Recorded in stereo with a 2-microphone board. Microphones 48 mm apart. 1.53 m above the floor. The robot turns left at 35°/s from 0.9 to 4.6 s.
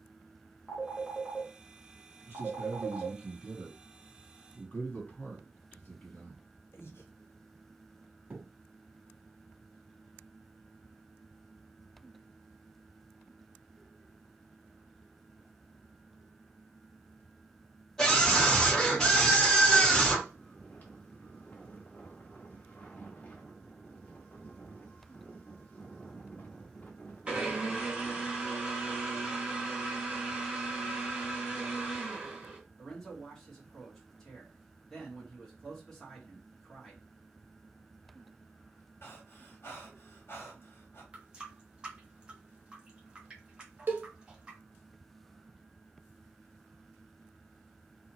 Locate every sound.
0.7 s a phone ringing: centre (ahead or behind), 1.3 m; by 3.1 s 70° right (ahead or behind), 1.3 m
2.3 s a man speaking: 55° right (ahead or behind), 1.6 m; by 6.4 s 25° left (ahead or behind), 1.6 m
6.7 s breathing: 60° left (ahead or behind), 0.6 m
8.3 s a thud: 25° right (ahead or behind), 1.7 m
18.0 s a scream: 10° left (ahead or behind), 1.5 m
20.3 s snoring: 35° left (ahead or behind), 0.9 m
27.3 s a blender: 25° right (ahead or behind), 1.2 m
32.8 s a man speaking: centre (ahead or behind), 1.5 m
39.0 s breathing: 55° left (ahead or behind), 1.2 m
41.1 s a running tap: 20° right (ahead or behind), 0.8 m
43.9 s a cowbell: 45° right (ahead or behind), 0.7 m